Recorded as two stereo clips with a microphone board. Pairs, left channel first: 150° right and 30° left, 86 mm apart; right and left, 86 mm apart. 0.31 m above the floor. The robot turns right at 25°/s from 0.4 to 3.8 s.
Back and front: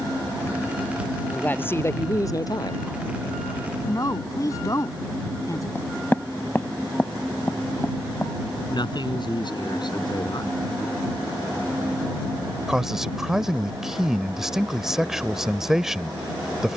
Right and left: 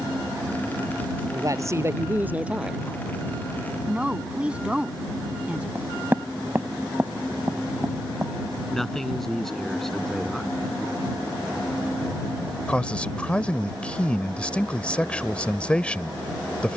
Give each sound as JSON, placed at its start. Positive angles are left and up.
{"t": 1.3, "sound": "a man speaking", "azimuth_deg": 135}
{"t": 3.9, "sound": "a woman speaking", "azimuth_deg": 165}
{"t": 5.8, "sound": "knocking", "azimuth_deg": 150}
{"t": 8.7, "sound": "a man speaking", "azimuth_deg": -175}
{"t": 12.7, "sound": "a man speaking", "azimuth_deg": -45}